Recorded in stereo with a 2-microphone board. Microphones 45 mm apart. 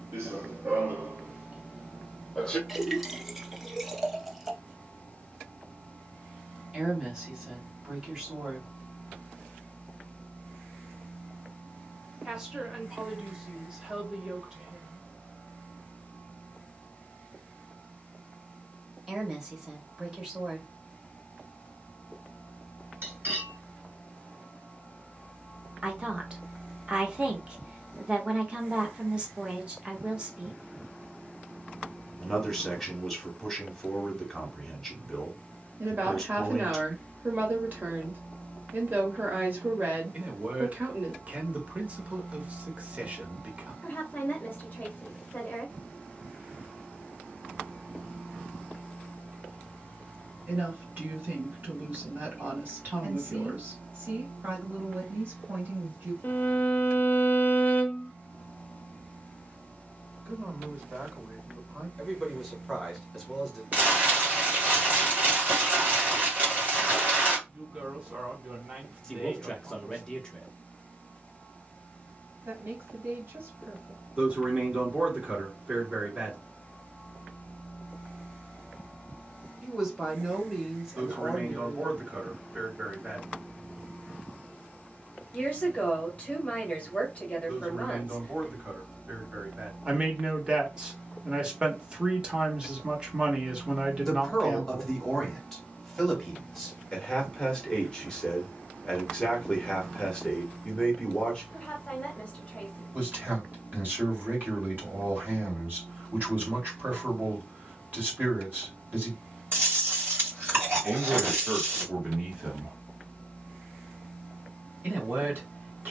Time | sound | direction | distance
0.1 | running footsteps | 65° right (ahead or behind) | 1.3 m
2.7 | a splash | 5° right (ahead or behind) | 0.5 m
6.7 | a woman speaking | 15° right (ahead or behind) | 1.9 m
12.2 | a woman speaking | 10° right (ahead or behind) | 1.1 m
19.1 | a woman speaking | 15° right (ahead or behind) | 1.2 m
23.0 | cutlery clinking | 55° right (ahead or behind) | 1.8 m
25.8 | a woman speaking | 20° right (ahead or behind) | 0.8 m
32.2 | a man speaking | 5° left (ahead or behind) | 1.2 m
35.8 | a woman speaking | 45° right (ahead or behind) | 1.1 m
40.1 | a man speaking | 30° right (ahead or behind) | 0.9 m
43.8 | a woman speaking | 30° left (ahead or behind) | 1.0 m
50.5 | a woman speaking | 40° right (ahead or behind) | 2 m
53.0 | a woman speaking | 45° right (ahead or behind) | 1.9 m
56.2 | a violin | 45° left (ahead or behind) | 0.6 m
60.2 | a man speaking | 50° right (ahead or behind) | 1.7 m
62.0 | a man speaking | centre (ahead or behind) | 1.1 m
63.7 | crumpling | 40° right (ahead or behind) | 1.4 m
67.5 | a woman speaking | 25° right (ahead or behind) | 2.0 m
69.0 | a man speaking | 15° left (ahead or behind) | 0.8 m
72.5 | a woman speaking | 55° right (ahead or behind) | 1.6 m
74.2 | a man speaking | 25° right (ahead or behind) | 1.7 m
79.6 | a woman speaking | 10° right (ahead or behind) | 1.2 m
80.9 | a man speaking | 15° right (ahead or behind) | 1.8 m
85.3 | a woman speaking | 30° left (ahead or behind) | 1.3 m
87.5 | a man speaking | 30° right (ahead or behind) | 2.0 m
89.8 | a man speaking | 20° right (ahead or behind) | 0.8 m
94.0 | a man speaking | 5° left (ahead or behind) | 1.2 m
96.9 | a man speaking | 20° left (ahead or behind) | 1.1 m
101.5 | a woman speaking | 25° left (ahead or behind) | 1.0 m
102.9 | a man speaking | 45° right (ahead or behind) | 1.9 m
109.5 | chewing | 50° right (ahead or behind) | 1.8 m
110.8 | a man speaking | 25° right (ahead or behind) | 1.2 m
114.8 | a man speaking | 50° right (ahead or behind) | 1.7 m